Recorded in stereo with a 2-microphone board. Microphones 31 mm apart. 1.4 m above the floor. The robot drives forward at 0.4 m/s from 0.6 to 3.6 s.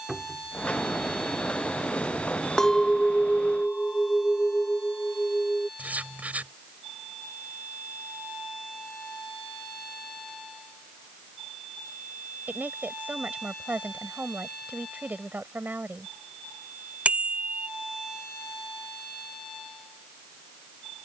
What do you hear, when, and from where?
0.1 s a cupboard door: 10° right (ahead or behind)
2.6 s a clink: 15° left (ahead or behind); by 5.7 s 25° left (ahead or behind)
5.8 s writing: 60° right (ahead or behind)
12.5 s a woman speaking: 80° right
17.1 s a bicycle bell: 50° right (ahead or behind)